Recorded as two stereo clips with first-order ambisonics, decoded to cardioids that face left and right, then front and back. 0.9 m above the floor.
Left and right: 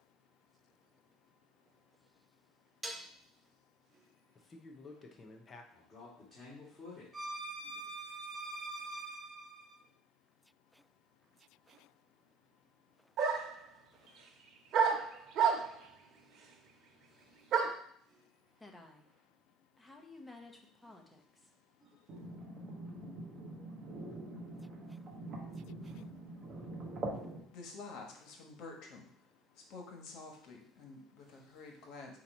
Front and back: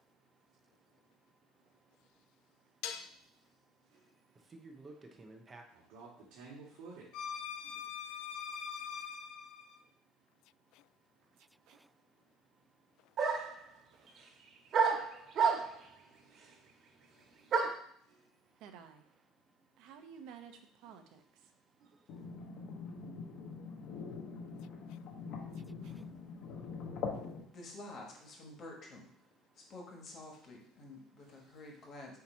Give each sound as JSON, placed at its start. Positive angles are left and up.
{"t": 2.8, "sound": "dishes clattering", "azimuth_deg": -10, "distance_m": 0.5}
{"t": 4.3, "sound": "a man speaking", "azimuth_deg": 135, "distance_m": 0.7}
{"t": 5.7, "sound": "a man speaking", "azimuth_deg": 160, "distance_m": 2.0}
{"t": 7.1, "sound": "a violin", "azimuth_deg": -15, "distance_m": 1.8}
{"t": 13.2, "sound": "a dog barking", "azimuth_deg": -130, "distance_m": 0.9}
{"t": 18.6, "sound": "a woman speaking", "azimuth_deg": 170, "distance_m": 0.7}
{"t": 22.1, "sound": "breathing", "azimuth_deg": -35, "distance_m": 1.1}
{"t": 27.5, "sound": "a woman speaking", "azimuth_deg": 55, "distance_m": 1.4}